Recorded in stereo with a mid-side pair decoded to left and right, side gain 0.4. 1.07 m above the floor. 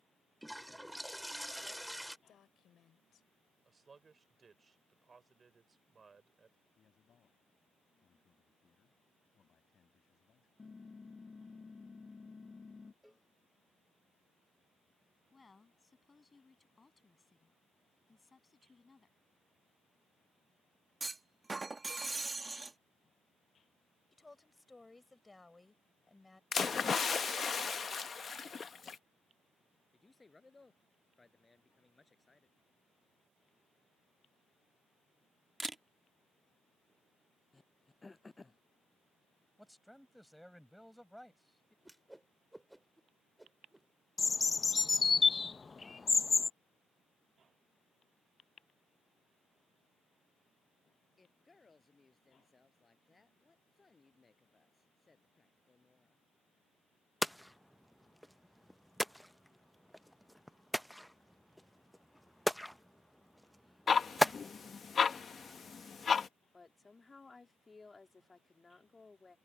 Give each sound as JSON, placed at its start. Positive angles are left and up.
{"t": 0.4, "sound": "a toilet flushing", "azimuth_deg": -5}
{"t": 2.3, "sound": "a woman speaking", "azimuth_deg": 70}
{"t": 3.6, "sound": "a man speaking", "azimuth_deg": -40}
{"t": 6.8, "sound": "a man speaking", "azimuth_deg": 60}
{"t": 10.6, "sound": "typing on a keyboard", "azimuth_deg": 30}
{"t": 13.0, "sound": "a cowbell", "azimuth_deg": 0}
{"t": 15.3, "sound": "a woman speaking", "azimuth_deg": 30}
{"t": 21.0, "sound": "a clunk", "azimuth_deg": -30}
{"t": 24.1, "sound": "a woman speaking", "azimuth_deg": 20}
{"t": 26.5, "sound": "a splash", "azimuth_deg": 45}
{"t": 29.9, "sound": "a man speaking", "azimuth_deg": 25}
{"t": 35.6, "sound": "a camera shutter", "azimuth_deg": -20}
{"t": 37.5, "sound": "throat clearing", "azimuth_deg": 25}
{"t": 39.6, "sound": "a man speaking", "azimuth_deg": 0}
{"t": 41.9, "sound": "a whoosh", "azimuth_deg": -10}
{"t": 44.2, "sound": "a bird", "azimuth_deg": 35}
{"t": 51.2, "sound": "a woman speaking", "azimuth_deg": 30}
{"t": 57.2, "sound": "hammering", "azimuth_deg": 0}
{"t": 63.9, "sound": "ticking", "azimuth_deg": 45}
{"t": 66.5, "sound": "a woman speaking", "azimuth_deg": 30}